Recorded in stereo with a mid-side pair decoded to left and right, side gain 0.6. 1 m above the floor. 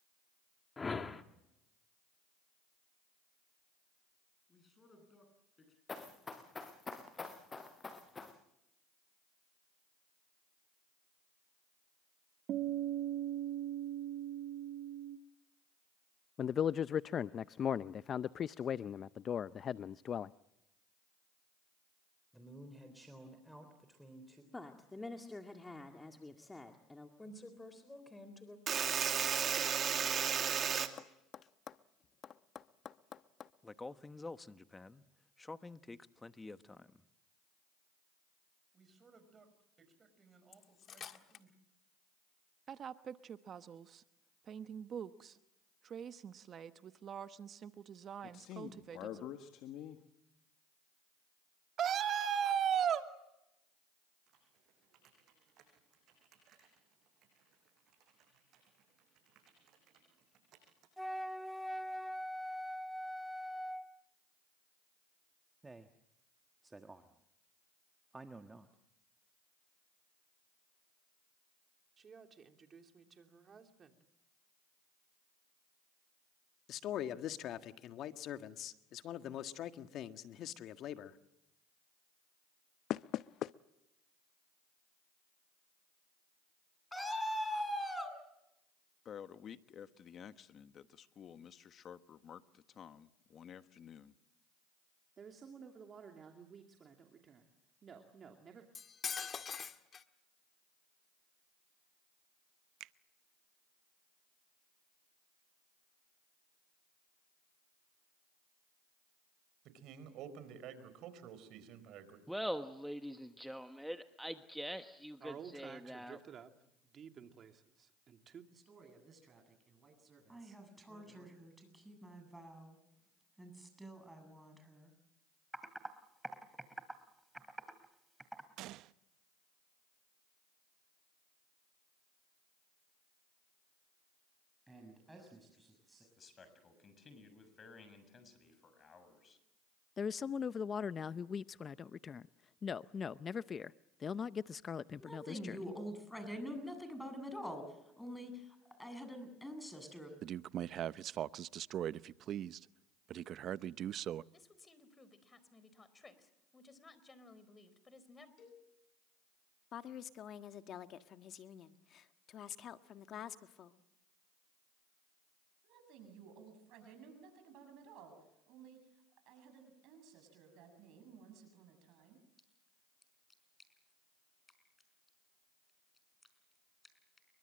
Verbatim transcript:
We sort of got When the villagers returned next morning, they found the priest awaiting them at the door of the headman's dwelling. The moon had shone out between two... But the minister had had, as we have said, an... When Sir Percival came to the... Like all things else in Japan, shopping takes plenty of time. We sort of ducked, expecting an awful crisis. Add up picture puzzles, painting books, tracing slates with large and simple designs cultivated... It seemed barbarous to me. Nay, said Autumn, I know not. She ought to introduce me to her husband. The story of this traffic in white servants is one of the most striking things in the history of labor. About a week after the accident at the school, Mister Sharp remarked to Tom one afternoon, "There is someone over the water now who weeps when I don't return. No, no, never..." The king opened the agricultural season by agreeing. Well, ladies and gentlemen, I guess you could Our old say tracks that... Are drifted up, deep in places, and to... The story of this traffic in white servants... I have tortured her to keep my vow, and still I want her. And as Mistress of the Six, the spectacle continued with varying intensity for hours. There is someone over the water now who weeps when I don't return. No, no, never fear. They'll not get the Scarlet Pimpernel this journey. You old fright, I know nothing about him at all. Only, I had an ancestor of... The Duke might have his foxes destroyed if he pleased, but he could hardly do so. This would seem to prove that cats may be taught tricks, which is not generally believed, but is never... Father is going as a delegate from his union, to ask help from the Glasgow folk. Nothing, you old fright, I know nothing about him at all. Only, I had an ancestor of that name once upon a time.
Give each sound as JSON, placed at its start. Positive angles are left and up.
{"t": 0.8, "sound": "a whoosh", "azimuth_deg": 25, "distance_m": 1.6}
{"t": 4.5, "sound": "a man speaking", "azimuth_deg": 25, "distance_m": 9.5}
{"t": 5.9, "sound": "running footsteps", "azimuth_deg": 25, "distance_m": 5.0}
{"t": 12.5, "sound": "a guitar", "azimuth_deg": -60, "distance_m": 1.7}
{"t": 16.4, "sound": "a man speaking", "azimuth_deg": 40, "distance_m": 0.5}
{"t": 22.3, "sound": "a man speaking", "azimuth_deg": -5, "distance_m": 3.5}
{"t": 24.5, "sound": "a woman speaking", "azimuth_deg": 10, "distance_m": 2.0}
{"t": 27.2, "sound": "a woman speaking", "azimuth_deg": 10, "distance_m": 4.0}
{"t": 28.7, "sound": "a buzzer", "azimuth_deg": -40, "distance_m": 2.5}
{"t": 31.0, "sound": "tapping", "azimuth_deg": 45, "distance_m": 0.8}
{"t": 33.6, "sound": "a man speaking", "azimuth_deg": 15, "distance_m": 1.2}
{"t": 38.7, "sound": "a man speaking", "azimuth_deg": -30, "distance_m": 6.5}
{"t": 40.5, "sound": "cutlery clinking", "azimuth_deg": 45, "distance_m": 1.7}
{"t": 42.7, "sound": "a woman speaking", "azimuth_deg": -40, "distance_m": 1.0}
{"t": 48.2, "sound": "a man speaking", "azimuth_deg": 65, "distance_m": 1.7}
{"t": 51.8, "sound": "a scream", "azimuth_deg": -50, "distance_m": 3.0}
{"t": 54.3, "sound": "typing on a keyboard", "azimuth_deg": -55, "distance_m": 8.0}
{"t": 61.0, "sound": "a flute", "azimuth_deg": 0, "distance_m": 1.4}
{"t": 65.6, "sound": "a man speaking", "azimuth_deg": -15, "distance_m": 1.4}
{"t": 72.0, "sound": "a woman speaking", "azimuth_deg": -35, "distance_m": 3.5}
{"t": 76.7, "sound": "a man speaking", "azimuth_deg": 55, "distance_m": 1.6}
{"t": 82.9, "sound": "knocking", "azimuth_deg": 55, "distance_m": 0.6}
{"t": 86.9, "sound": "a scream", "azimuth_deg": 10, "distance_m": 7.5}
{"t": 89.0, "sound": "a man speaking", "azimuth_deg": 45, "distance_m": 1.4}
{"t": 95.2, "sound": "a woman speaking", "azimuth_deg": -35, "distance_m": 2.5}
{"t": 98.8, "sound": "cutlery clinking", "azimuth_deg": 35, "distance_m": 1.4}
{"t": 102.8, "sound": "a finger snap", "azimuth_deg": -65, "distance_m": 0.6}
{"t": 109.7, "sound": "a man speaking", "azimuth_deg": -65, "distance_m": 4.5}
{"t": 112.3, "sound": "laughter", "azimuth_deg": 0, "distance_m": 1.2}
{"t": 115.2, "sound": "a man speaking", "azimuth_deg": -40, "distance_m": 2.5}
{"t": 118.5, "sound": "a man speaking", "azimuth_deg": -35, "distance_m": 9.0}
{"t": 120.3, "sound": "a woman speaking", "azimuth_deg": -10, "distance_m": 8.0}
{"t": 125.5, "sound": "typing on a keyboard", "azimuth_deg": -10, "distance_m": 3.0}
{"t": 128.6, "sound": "a gunshot", "azimuth_deg": -65, "distance_m": 0.6}
{"t": 134.7, "sound": "a man speaking", "azimuth_deg": -10, "distance_m": 6.0}
{"t": 136.2, "sound": "a man speaking", "azimuth_deg": 35, "distance_m": 7.0}
{"t": 140.0, "sound": "a woman speaking", "azimuth_deg": 35, "distance_m": 0.6}
{"t": 145.0, "sound": "a woman speaking", "azimuth_deg": 5, "distance_m": 7.0}
{"t": 150.2, "sound": "a man speaking", "azimuth_deg": -50, "distance_m": 0.7}
{"t": 154.3, "sound": "a woman speaking", "azimuth_deg": 20, "distance_m": 4.0}
{"t": 158.4, "sound": "a cowbell", "azimuth_deg": 50, "distance_m": 9.5}
{"t": 159.7, "sound": "a woman speaking", "azimuth_deg": 50, "distance_m": 1.5}
{"t": 165.6, "sound": "a woman speaking", "azimuth_deg": -65, "distance_m": 7.0}
{"t": 172.4, "sound": "a splash", "azimuth_deg": 15, "distance_m": 5.0}